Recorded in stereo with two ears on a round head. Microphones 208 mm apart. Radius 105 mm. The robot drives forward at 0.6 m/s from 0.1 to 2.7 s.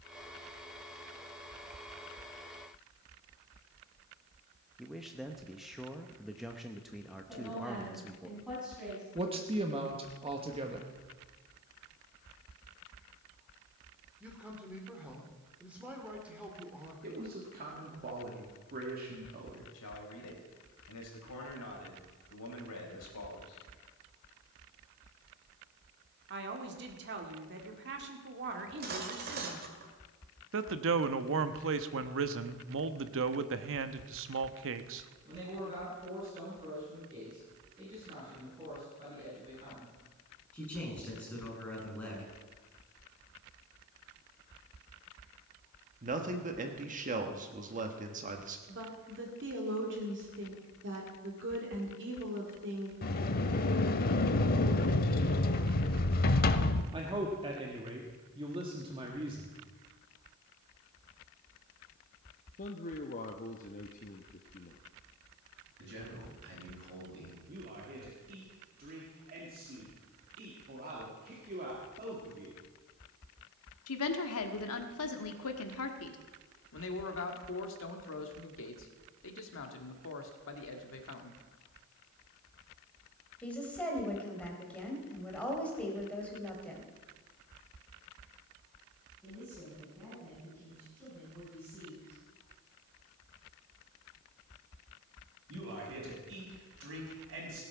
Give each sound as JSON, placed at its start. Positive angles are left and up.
{"t": 4.8, "sound": "a man speaking", "side_deg": 0, "distance_m": 0.7}
{"t": 7.3, "sound": "a woman speaking", "side_deg": -5, "distance_m": 5.5}
{"t": 9.2, "sound": "a man speaking", "side_deg": -25, "distance_m": 1.2}
{"t": 14.2, "sound": "a man speaking", "side_deg": -5, "distance_m": 2.0}
{"t": 17.0, "sound": "a man speaking", "side_deg": -40, "distance_m": 1.8}
{"t": 19.7, "sound": "a man speaking", "side_deg": 80, "distance_m": 3.5}
{"t": 26.3, "sound": "a woman speaking", "side_deg": -50, "distance_m": 1.8}
{"t": 28.6, "sound": "cutlery clinking", "side_deg": -40, "distance_m": 1.7}
{"t": 30.5, "sound": "a man speaking", "side_deg": -60, "distance_m": 0.8}
{"t": 35.2, "sound": "a man speaking", "side_deg": -25, "distance_m": 7.5}
{"t": 40.5, "sound": "a man speaking", "side_deg": 5, "distance_m": 7.0}
{"t": 46.0, "sound": "a man speaking", "side_deg": -35, "distance_m": 1.3}
{"t": 48.7, "sound": "a woman speaking", "side_deg": -50, "distance_m": 2.0}
{"t": 53.0, "sound": "a sliding door", "side_deg": 40, "distance_m": 0.6}
{"t": 56.9, "sound": "a man speaking", "side_deg": -25, "distance_m": 1.3}
{"t": 62.6, "sound": "a man speaking", "side_deg": 35, "distance_m": 0.7}
{"t": 65.8, "sound": "a man speaking", "side_deg": -50, "distance_m": 6.5}
{"t": 67.5, "sound": "a man speaking", "side_deg": -40, "distance_m": 2.0}
{"t": 73.9, "sound": "a woman speaking", "side_deg": 65, "distance_m": 1.4}
{"t": 76.7, "sound": "a man speaking", "side_deg": 60, "distance_m": 1.7}
{"t": 83.4, "sound": "a woman speaking", "side_deg": 5, "distance_m": 3.0}
{"t": 89.2, "sound": "a woman speaking", "side_deg": -10, "distance_m": 8.0}
{"t": 95.5, "sound": "a man speaking", "side_deg": -60, "distance_m": 5.0}